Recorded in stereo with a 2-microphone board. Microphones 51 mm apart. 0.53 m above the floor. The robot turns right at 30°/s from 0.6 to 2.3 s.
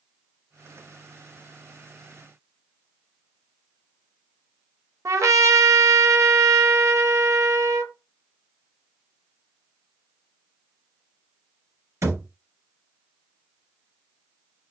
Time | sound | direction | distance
5.0 | a trumpet | 85° right | 0.6 m
12.0 | a thud | 80° right | 1.9 m